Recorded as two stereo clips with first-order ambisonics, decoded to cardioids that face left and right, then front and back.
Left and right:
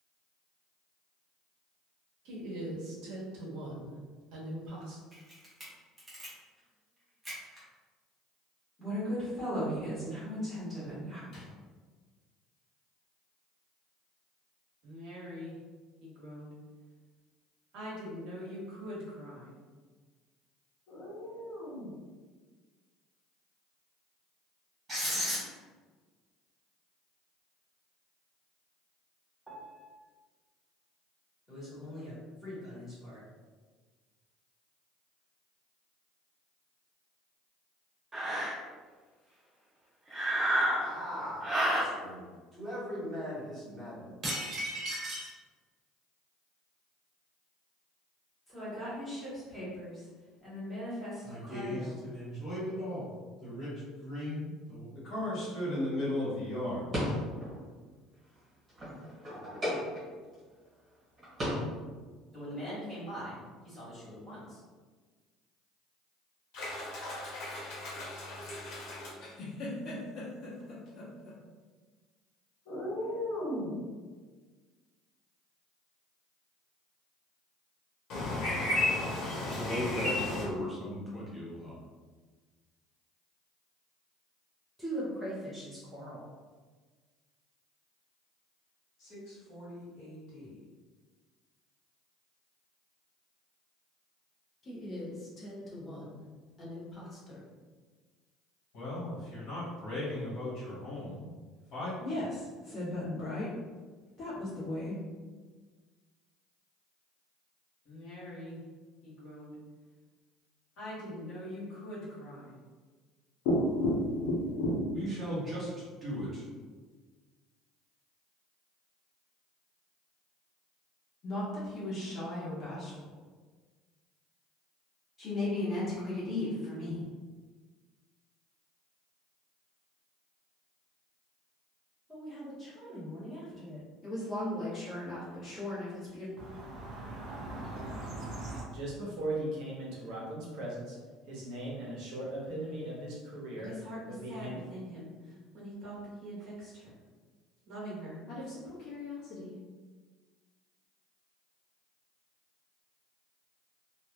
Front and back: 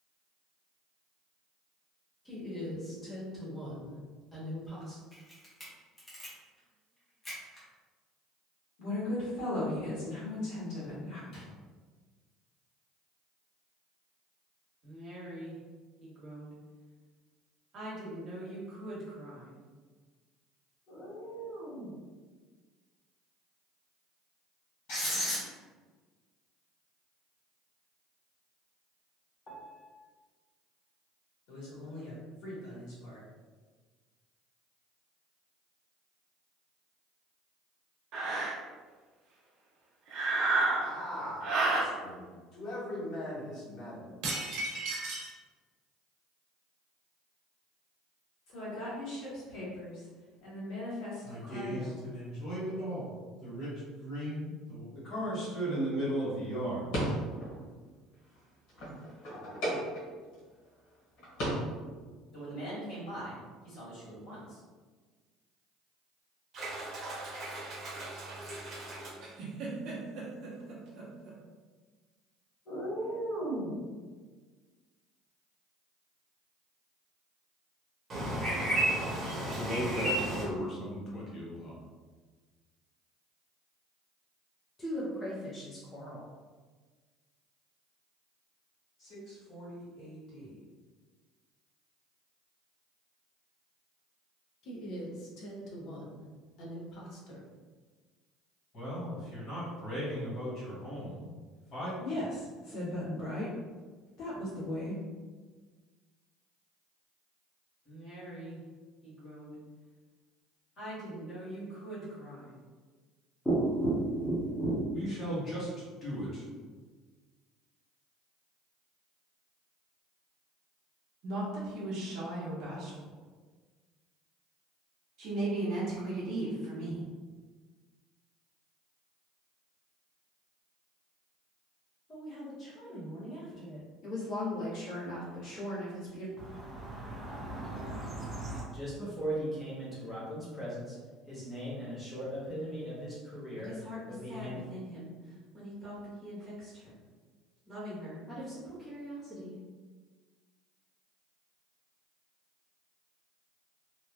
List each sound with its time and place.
2.2 s a woman speaking: 75° right, 0.9 m
5.1 s a camera shutter: 35° right, 0.7 m
8.8 s a woman speaking: straight ahead, 1.5 m
11.3 s a drawer: 40° left, 1.1 m
14.8 s a woman speaking: 120° right, 1.0 m
20.9 s a cat meowing: 55° left, 1.3 m
24.9 s writing: 15° right, 1.5 m
29.5 s a piano: 25° right, 0.5 m
31.5 s a man speaking: 10° left, 1.6 m
38.1 s breathing: 160° right, 0.6 m
40.8 s a man speaking: 15° right, 1.3 m
44.2 s dishes clattering: 155° right, 0.8 m
48.5 s a woman speaking: 5° left, 1.5 m
51.2 s a man speaking: 10° left, 1.1 m
55.0 s a man speaking: 55° left, 2.0 m
56.9 s a rattle: 20° right, 1.2 m
62.3 s a man speaking: 5° left, 1.8 m
66.5 s a splash: 120° left, 0.9 m
69.2 s a giggle: 140° left, 0.8 m
72.7 s a cat meowing: 60° left, 1.4 m
78.1 s a bird: 115° left, 0.7 m
79.6 s a man speaking: 10° left, 0.5 m
84.8 s a woman speaking: straight ahead, 0.6 m
89.0 s a woman speaking: 55° left, 1.9 m
94.6 s a woman speaking: 25° left, 0.7 m
98.7 s a man speaking: 50° left, 1.9 m
102.0 s a woman speaking: 30° left, 1.2 m
107.8 s a woman speaking: 60° left, 1.4 m
113.5 s tapping: 85° left, 0.8 m
114.9 s a man speaking: 35° right, 1.0 m
121.2 s a woman speaking: 145° left, 0.9 m
125.2 s a woman speaking: 160° left, 1.0 m
132.1 s a woman speaking: 15° left, 0.9 m
134.0 s a woman speaking: 25° left, 1.4 m
136.4 s a bird: 110° right, 0.5 m
138.7 s a man speaking: 80° right, 0.9 m
143.6 s a woman speaking: 105° right, 1.2 m
148.3 s a woman speaking: 95° left, 0.7 m